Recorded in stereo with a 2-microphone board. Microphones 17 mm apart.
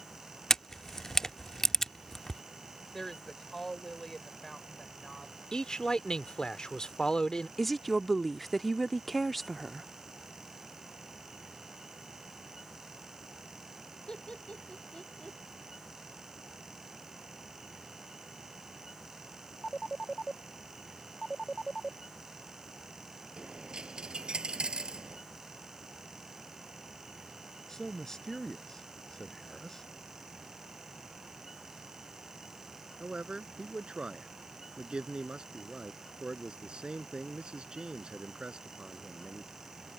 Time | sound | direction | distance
0.5 | a camera shutter | 30° left (ahead or behind) | ?
2.9 | a woman speaking | 30° left (ahead or behind) | ?
5.5 | a man speaking | 50° left (ahead or behind) | ?
7.6 | a woman speaking | 5° left (ahead or behind) | ?
14.1 | laughter | 50° left (ahead or behind) | ?
19.6 | a phone ringing | 35° left (ahead or behind) | ?
23.4 | a dropped coin | 65° right (ahead or behind) | ?
27.7 | a man speaking | 35° left (ahead or behind) | ?
33.0 | a man speaking | 75° right (ahead or behind) | ?